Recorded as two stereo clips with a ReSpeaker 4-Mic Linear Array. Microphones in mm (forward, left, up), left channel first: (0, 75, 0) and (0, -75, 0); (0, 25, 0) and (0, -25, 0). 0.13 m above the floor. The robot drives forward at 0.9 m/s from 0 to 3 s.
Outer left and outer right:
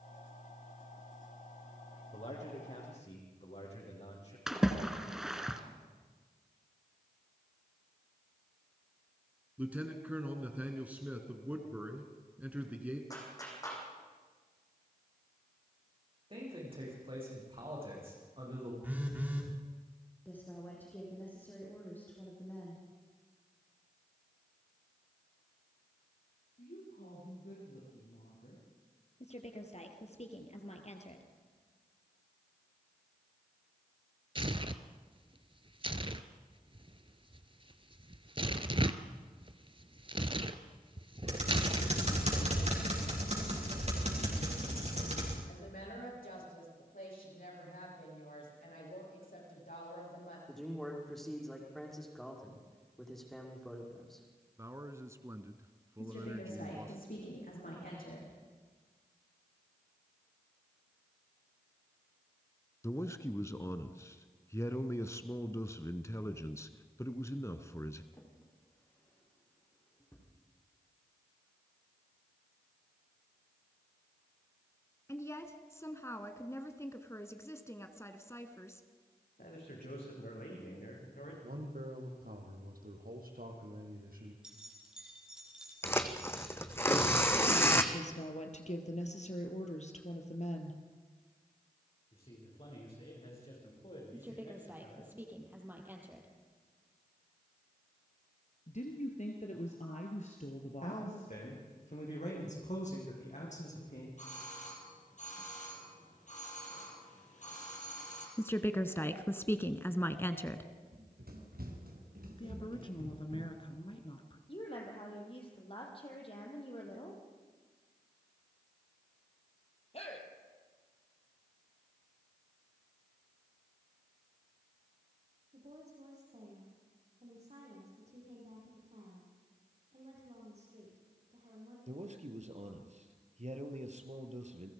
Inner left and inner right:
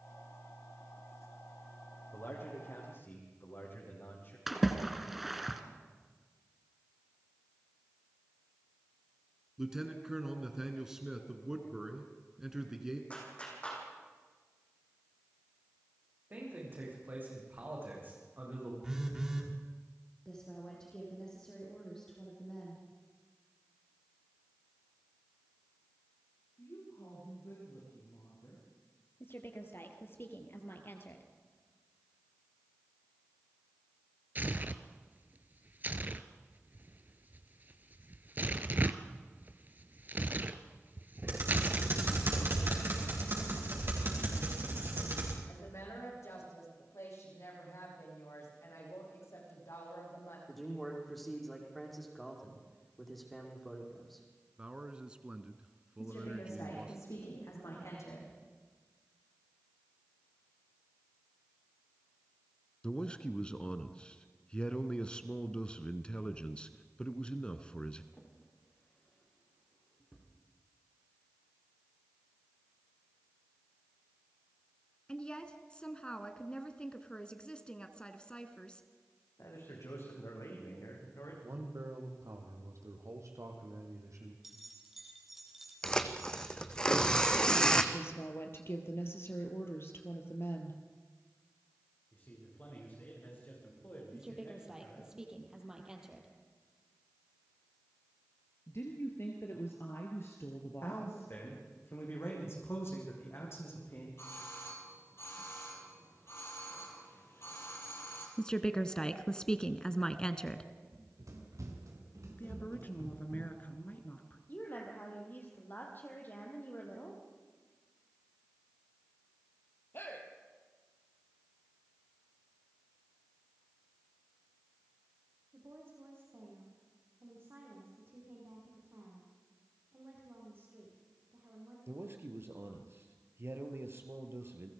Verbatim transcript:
The larger the county seat, the larger the non-tributary district. Lieutenant Colonel Nathaniel Smith of Woodbury entered the gate. Same thing takes place in politics under the... This fellow went to give the necessary orders to one of the men. You called me good-looking, Margaret. Mister Bickersdyke was speaking as Mike entered. As a matter of justice, the place should never have been yours, and I won't accept a dollar of the money. The dream work proceeds like Francis Galton with his family photographs. Bowers is splendid, full Mister of energy. Mister Bickersdyke was speaking as Mike entered. Nowinski was honest. He had only a small dose of intelligence, but it was enough for his... And yet, somehow, I could never think of her as existing outside of Cyphers. And as for Joseph and Our Lady, Mayor, North... One barrel of powder was their whole stock of ammunition. This fellow went to give the necessary orders to one of the men. Receiver Fleming of State has just employed me. Mister Bickersdyke was speaking as Mike entered. Didn't you think that it was I who stole the box? Allison, can we be right in supposing that the absence of paint... Mister Bickersdyke was speaking as Mike entered. The Aboriginal of America might not... You remember how you used to love cherry jam when you were little? Hey! The boy's voice failed, and in silence the two came back into town and went along the street to Helen White's. Nowinski was honest. He had only a small dose of it.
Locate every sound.
2.1 s a man speaking: 55° left (ahead or behind), 5.5 m; by 4.4 s 45° left (ahead or behind), 6 m
4.5 s a splash: 5° right (ahead or behind), 1.8 m
9.6 s a man speaking: 10° right (ahead or behind), 1.9 m
13.1 s a clap: 25° left (ahead or behind), 6 m
16.3 s a man speaking: 40° right (ahead or behind), 8 m
18.8 s a phone buzzing: 10° right (ahead or behind), 5.5 m
20.2 s a woman speaking: 10° left (ahead or behind), 5 m
26.6 s a woman speaking: 75° left (ahead or behind), 8 m
29.2 s a woman speaking: 45° left (ahead or behind), 3 m
34.4 s tearing paper: 35° right (ahead or behind), 0.9 m
41.3 s typing on a keyboard: 45° right (ahead or behind), 5.5 m
45.5 s a woman speaking: 75° left (ahead or behind), 9 m
50.5 s a man speaking: centre (ahead or behind), 5 m
54.6 s a man speaking: 20° right (ahead or behind), 1.0 m
56.0 s a woman speaking: 75° left (ahead or behind), 8 m
62.8 s a man speaking: 20° left (ahead or behind), 1.1 m
68.1 s a drawer: 20° left (ahead or behind), 4.5 m
75.1 s a woman speaking: 20° left (ahead or behind), 1.4 m
79.4 s a man speaking: 75° left (ahead or behind), 8 m
81.4 s a man speaking: 75° right (ahead or behind), 4.5 m
84.4 s keys jangling: 5° right (ahead or behind), 3.5 m
85.8 s tearing paper: 15° left (ahead or behind), 1.5 m
87.9 s a woman speaking: 50° left (ahead or behind), 3 m
92.1 s a man speaking: 40° left (ahead or behind), 8 m
94.1 s a woman speaking: 15° right (ahead or behind), 3.5 m
98.7 s a woman speaking: 55° left (ahead or behind), 2.0 m
100.8 s a man speaking: 50° left (ahead or behind), 6 m
104.2 s a doorbell: 55° left (ahead or behind), 4.5 m
108.4 s a woman speaking: 15° left (ahead or behind), 1.1 m
110.9 s running footsteps: 90° right, 5 m; by 113.4 s 65° right (ahead or behind), 5.5 m
112.4 s a woman speaking: 35° left (ahead or behind), 2.0 m
114.5 s a woman speaking: 35° left (ahead or behind), 4 m
119.9 s a man speaking: 45° left (ahead or behind), 3.5 m
125.5 s a woman speaking: 45° right (ahead or behind), 6 m
131.9 s a man speaking: 50° right (ahead or behind), 2 m